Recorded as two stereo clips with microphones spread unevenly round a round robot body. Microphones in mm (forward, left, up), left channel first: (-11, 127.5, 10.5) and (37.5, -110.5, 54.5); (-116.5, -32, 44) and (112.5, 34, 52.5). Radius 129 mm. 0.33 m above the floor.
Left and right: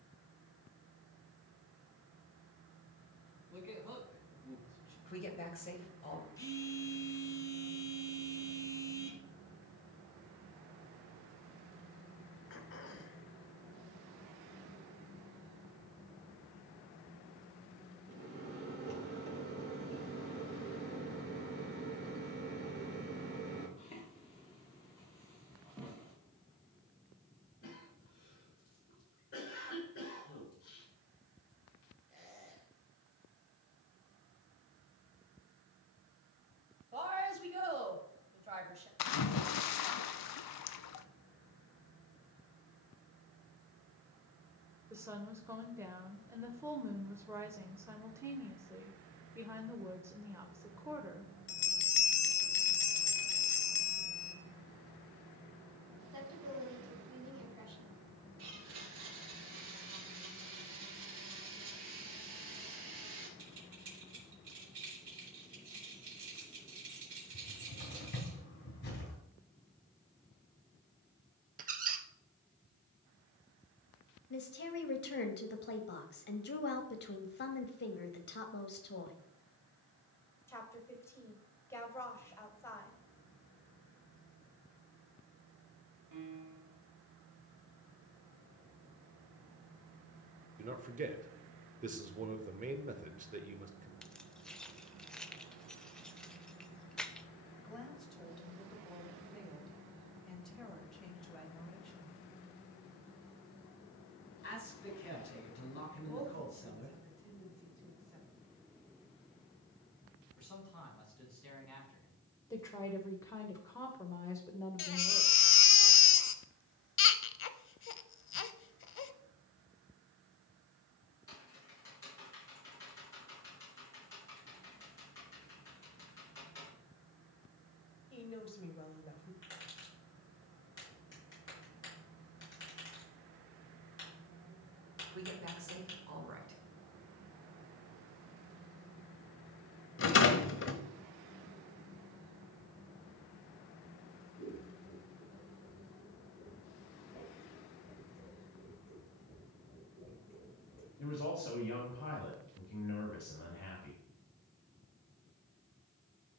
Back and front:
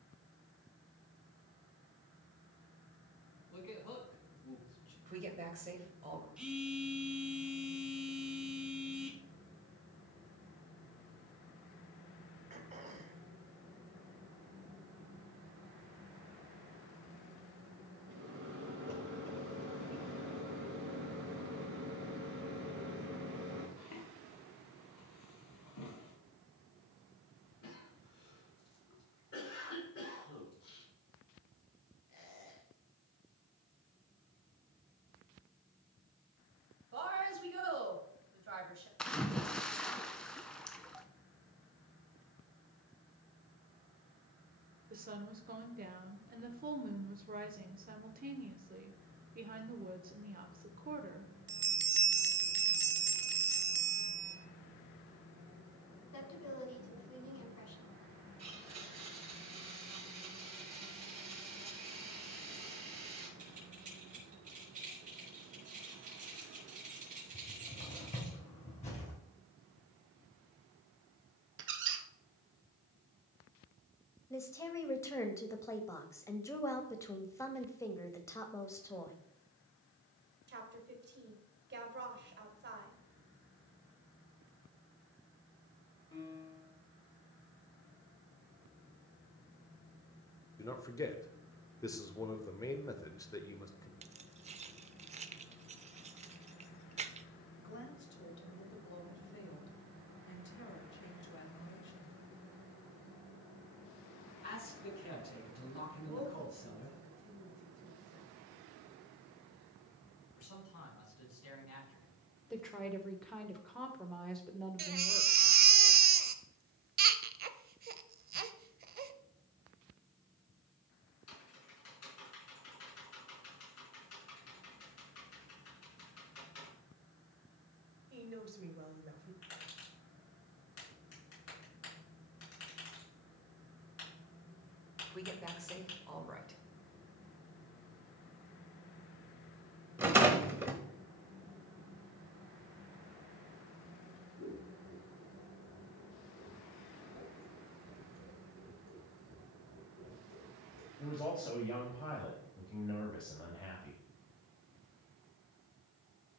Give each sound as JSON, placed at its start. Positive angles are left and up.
{"t": 3.5, "sound": "a man speaking", "azimuth_deg": -160, "distance_m": 3.5}
{"t": 5.0, "sound": "a woman speaking", "azimuth_deg": 70, "distance_m": 1.8}
{"t": 6.4, "sound": "a phone buzzing", "azimuth_deg": 105, "distance_m": 1.1}
{"t": 12.5, "sound": "throat clearing", "azimuth_deg": 75, "distance_m": 1.3}
{"t": 18.1, "sound": "a microwave", "azimuth_deg": -30, "distance_m": 3.5}
{"t": 23.8, "sound": "footsteps", "azimuth_deg": 165, "distance_m": 2.5}
{"t": 27.6, "sound": "a cough", "azimuth_deg": 150, "distance_m": 4.5}
{"t": 32.1, "sound": "a squeak", "azimuth_deg": -165, "distance_m": 2.5}
{"t": 36.9, "sound": "a woman speaking", "azimuth_deg": -10, "distance_m": 2.5}
{"t": 39.0, "sound": "a splash", "azimuth_deg": 110, "distance_m": 0.6}
{"t": 44.9, "sound": "a woman speaking", "azimuth_deg": 10, "distance_m": 1.1}
{"t": 51.5, "sound": "a bell", "azimuth_deg": 60, "distance_m": 1.3}
{"t": 56.1, "sound": "a woman speaking", "azimuth_deg": -155, "distance_m": 3.5}
{"t": 58.4, "sound": "a blender", "azimuth_deg": -50, "distance_m": 3.5}
{"t": 63.4, "sound": "keys jangling", "azimuth_deg": -45, "distance_m": 4.0}
{"t": 67.3, "sound": "a cupboard door", "azimuth_deg": 140, "distance_m": 3.0}
{"t": 71.6, "sound": "a squeak", "azimuth_deg": -25, "distance_m": 0.8}
{"t": 74.3, "sound": "a woman speaking", "azimuth_deg": 120, "distance_m": 1.4}
{"t": 80.5, "sound": "a woman speaking", "azimuth_deg": 35, "distance_m": 2.0}
{"t": 86.1, "sound": "a piano", "azimuth_deg": -90, "distance_m": 2.5}
{"t": 90.6, "sound": "a man speaking", "azimuth_deg": -115, "distance_m": 1.0}
{"t": 94.0, "sound": "keys jangling", "azimuth_deg": 40, "distance_m": 0.6}
{"t": 97.6, "sound": "a woman speaking", "azimuth_deg": 180, "distance_m": 2.5}
{"t": 104.4, "sound": "a man speaking", "azimuth_deg": 145, "distance_m": 5.0}
{"t": 106.1, "sound": "a woman speaking", "azimuth_deg": 5, "distance_m": 2.5}
{"t": 110.4, "sound": "a man speaking", "azimuth_deg": 180, "distance_m": 4.0}
{"t": 112.5, "sound": "a woman speaking", "azimuth_deg": 115, "distance_m": 1.2}
{"t": 114.8, "sound": "a baby crying", "azimuth_deg": 70, "distance_m": 0.6}
{"t": 121.3, "sound": "typing on a keyboard", "azimuth_deg": 175, "distance_m": 4.5}
{"t": 128.1, "sound": "a woman speaking", "azimuth_deg": 50, "distance_m": 1.7}
{"t": 129.4, "sound": "tapping", "azimuth_deg": 175, "distance_m": 5.5}
{"t": 135.1, "sound": "a woman speaking", "azimuth_deg": -75, "distance_m": 1.5}
{"t": 140.0, "sound": "a rattle", "azimuth_deg": 100, "distance_m": 1.1}
{"t": 144.4, "sound": "scissors", "azimuth_deg": 170, "distance_m": 5.5}
{"t": 151.0, "sound": "a man speaking", "azimuth_deg": 130, "distance_m": 1.8}